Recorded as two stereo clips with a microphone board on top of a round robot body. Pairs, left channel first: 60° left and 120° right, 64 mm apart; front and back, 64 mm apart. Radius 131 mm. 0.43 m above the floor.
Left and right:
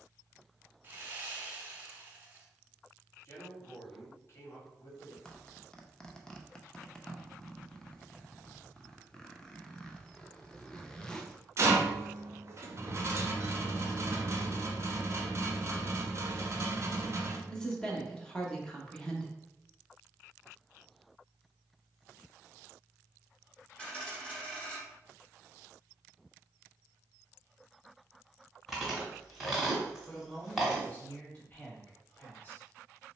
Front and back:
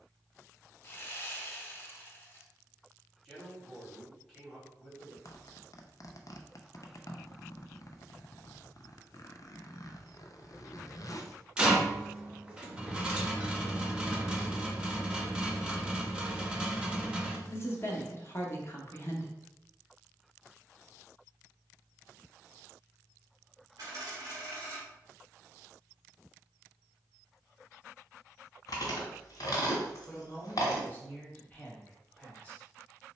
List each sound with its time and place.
0.8 s sawing: 60° right, 0.7 m
3.2 s a man speaking: 90° left, 1.8 m
5.2 s a zipper: 15° right, 0.5 m
11.6 s a rattle: 110° right, 0.9 m
17.5 s a woman speaking: 10° right, 1.0 m
23.8 s a dropped coin: 135° left, 1.3 m
28.7 s chewing: 30° right, 1.0 m
30.1 s a man speaking: 40° left, 1.6 m